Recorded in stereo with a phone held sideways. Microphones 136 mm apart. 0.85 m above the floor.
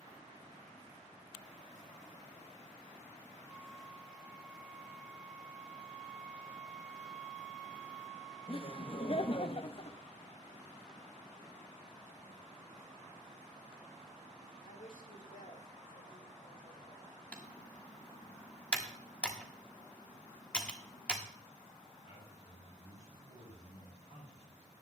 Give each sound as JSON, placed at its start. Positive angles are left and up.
{"t": 3.5, "sound": "a flute", "side_deg": 5, "distance_m": 1.6}
{"t": 8.5, "sound": "laughter", "side_deg": 45, "distance_m": 0.7}
{"t": 14.7, "sound": "a woman speaking", "side_deg": 80, "distance_m": 2.5}
{"t": 17.3, "sound": "typing on a keyboard", "side_deg": 10, "distance_m": 1.5}
{"t": 22.1, "sound": "a man speaking", "side_deg": 55, "distance_m": 7.0}